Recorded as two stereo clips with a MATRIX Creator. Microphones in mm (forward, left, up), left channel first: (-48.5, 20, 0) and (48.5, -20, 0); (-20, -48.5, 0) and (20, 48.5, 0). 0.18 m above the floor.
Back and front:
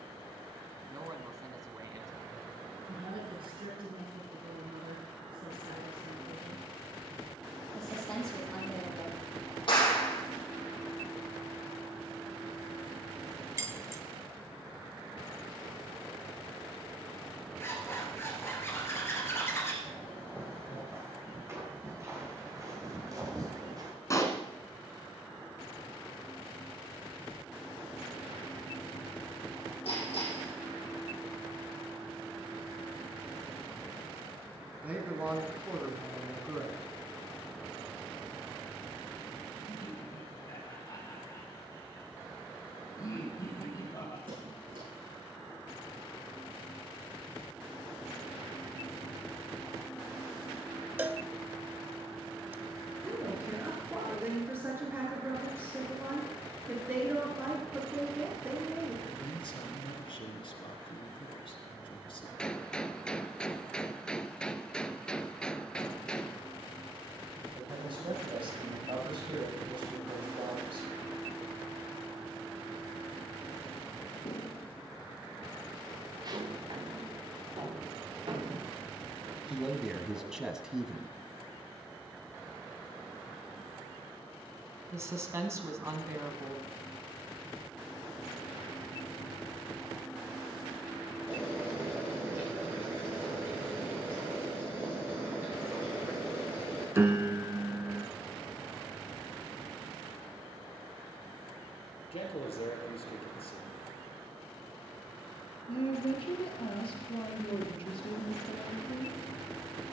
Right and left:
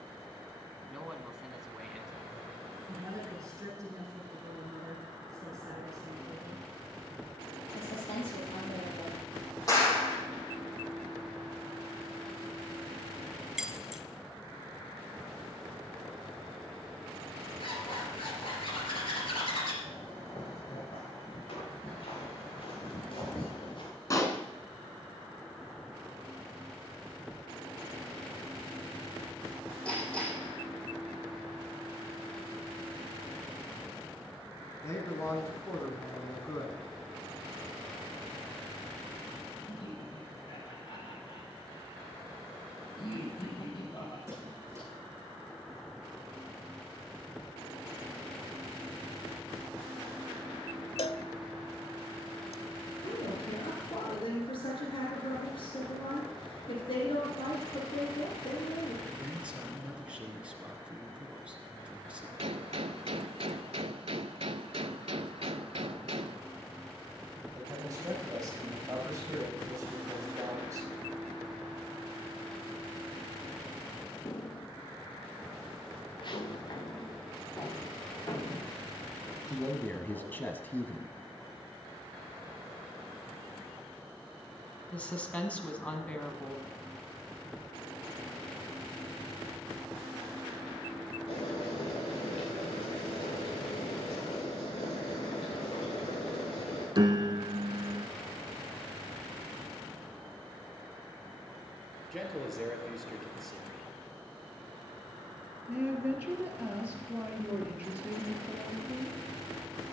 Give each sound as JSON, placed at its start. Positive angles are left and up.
{"t": 0.9, "sound": "a man speaking", "azimuth_deg": -10, "distance_m": 1.3}
{"t": 2.9, "sound": "a woman speaking", "azimuth_deg": 10, "distance_m": 7.5}
{"t": 7.7, "sound": "a woman speaking", "azimuth_deg": -120, "distance_m": 8.0}
{"t": 9.7, "sound": "a clap", "azimuth_deg": -170, "distance_m": 5.5}
{"t": 13.6, "sound": "keys jangling", "azimuth_deg": -10, "distance_m": 0.9}
{"t": 17.6, "sound": "a zipper", "azimuth_deg": -135, "distance_m": 3.5}
{"t": 19.9, "sound": "footsteps", "azimuth_deg": -90, "distance_m": 8.0}
{"t": 24.1, "sound": "a pop", "azimuth_deg": -155, "distance_m": 1.6}
{"t": 29.9, "sound": "hammering", "azimuth_deg": 165, "distance_m": 6.0}
{"t": 34.8, "sound": "a man speaking", "azimuth_deg": -80, "distance_m": 1.6}
{"t": 39.7, "sound": "laughter", "azimuth_deg": -150, "distance_m": 6.0}
{"t": 44.3, "sound": "a squeak", "azimuth_deg": 5, "distance_m": 8.0}
{"t": 51.0, "sound": "a cowbell", "azimuth_deg": -95, "distance_m": 0.5}
{"t": 53.0, "sound": "a woman speaking", "azimuth_deg": -85, "distance_m": 3.5}
{"t": 59.0, "sound": "a man speaking", "azimuth_deg": 145, "distance_m": 2.0}
{"t": 62.4, "sound": "a gunshot", "azimuth_deg": 75, "distance_m": 0.5}
{"t": 67.5, "sound": "a man speaking", "azimuth_deg": 10, "distance_m": 6.5}
{"t": 74.2, "sound": "footsteps", "azimuth_deg": -165, "distance_m": 0.6}
{"t": 79.5, "sound": "a man speaking", "azimuth_deg": -95, "distance_m": 1.0}
{"t": 84.9, "sound": "a woman speaking", "azimuth_deg": -50, "distance_m": 1.6}
{"t": 91.3, "sound": "boiling", "azimuth_deg": -90, "distance_m": 6.0}
{"t": 97.0, "sound": "a piano", "azimuth_deg": 40, "distance_m": 1.0}
{"t": 102.1, "sound": "a man speaking", "azimuth_deg": 160, "distance_m": 3.0}
{"t": 105.7, "sound": "a woman speaking", "azimuth_deg": 140, "distance_m": 3.0}